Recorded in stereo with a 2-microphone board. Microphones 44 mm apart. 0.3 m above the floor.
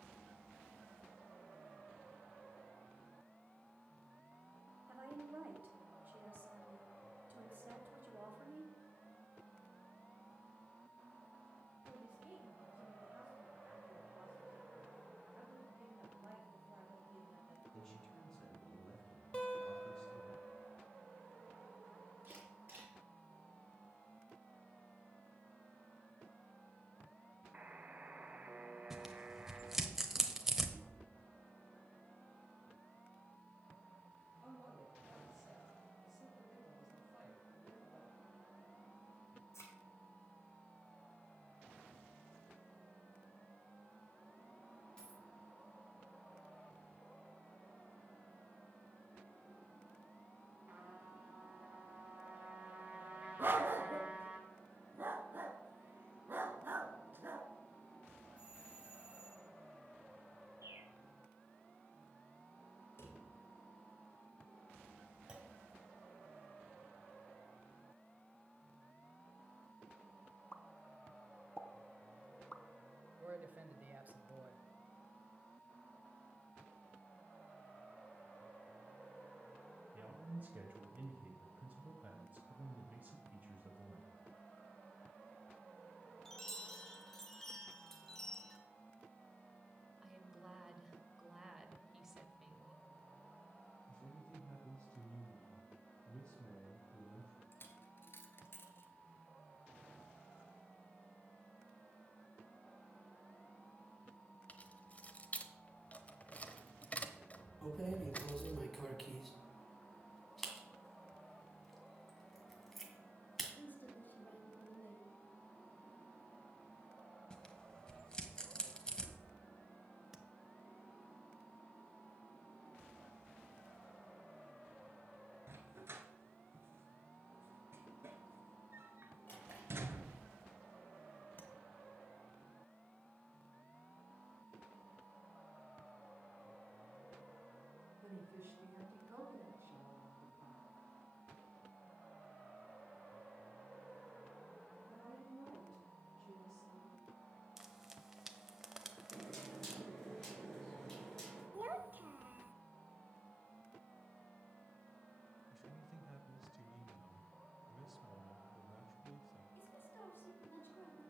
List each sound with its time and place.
4.9 s a woman speaking: 40° right (ahead or behind), 1.6 m
11.9 s a woman speaking: 30° right (ahead or behind), 1.7 m
17.7 s a man speaking: 10° left (ahead or behind), 3.5 m
19.3 s a guitar: 25° left (ahead or behind), 1.5 m
22.2 s a camera shutter: 40° right (ahead or behind), 5 m
27.5 s a buzzer: 30° right (ahead or behind), 0.7 m
28.9 s tearing paper: 5° right (ahead or behind), 1.1 m
34.4 s a man speaking: 5° right (ahead or behind), 6 m
39.5 s a thud: 85° left, 2 m
45.0 s a dropped coin: 15° left (ahead or behind), 5.5 m
50.7 s a trumpet: 35° right (ahead or behind), 3 m
53.4 s a dog barking: 50° right (ahead or behind), 0.9 m
58.4 s a doorbell: 25° right (ahead or behind), 4 m
60.6 s a bird: 80° right, 1.0 m
63.0 s a drawer: 60° left (ahead or behind), 2.5 m
65.3 s a clunk: 20° right (ahead or behind), 1.1 m
70.5 s a pop: 20° left (ahead or behind), 0.7 m
73.2 s a man speaking: 40° right (ahead or behind), 1.2 m
79.9 s a man speaking: 35° right (ahead or behind), 1.3 m
86.2 s a chime: 5° left (ahead or behind), 1.5 m
90.0 s a woman speaking: 10° right (ahead or behind), 1.1 m
93.9 s a man speaking: 20° left (ahead or behind), 6.5 m
97.5 s a dropped coin: 50° left (ahead or behind), 1.2 m
104.5 s keys jangling: 30° left (ahead or behind), 0.8 m
107.6 s keys jangling: centre (ahead or behind), 1.8 m
113.6 s a woman speaking: 40° left (ahead or behind), 1.9 m
117.3 s tearing paper: 20° left (ahead or behind), 1.1 m
120.1 s tapping: 5° right (ahead or behind), 0.8 m
125.5 s a dog barking: 60° right (ahead or behind), 1.2 m
129.3 s a drawer: 40° left (ahead or behind), 5 m
131.4 s tapping: 50° left (ahead or behind), 1.2 m
138.0 s a woman speaking: 55° right (ahead or behind), 3 m
144.9 s a woman speaking: centre (ahead or behind), 6 m
147.6 s frying: 10° right (ahead or behind), 0.9 m
149.1 s knocking: 10° left (ahead or behind), 3.5 m
151.5 s a child speaking: 40° right (ahead or behind), 0.6 m
155.5 s a man speaking: 5° right (ahead or behind), 1.1 m
159.6 s a woman speaking: 50° left (ahead or behind), 2.5 m